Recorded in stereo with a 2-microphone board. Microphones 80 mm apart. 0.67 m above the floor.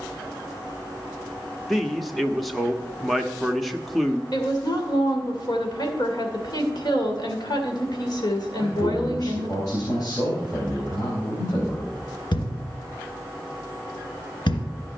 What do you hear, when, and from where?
1.7 s a man speaking: centre (ahead or behind), 0.9 m
4.3 s a woman speaking: 60° left (ahead or behind), 2 m
8.6 s a man speaking: 45° left (ahead or behind), 3.5 m
12.3 s a thud: 75° left (ahead or behind), 1.7 m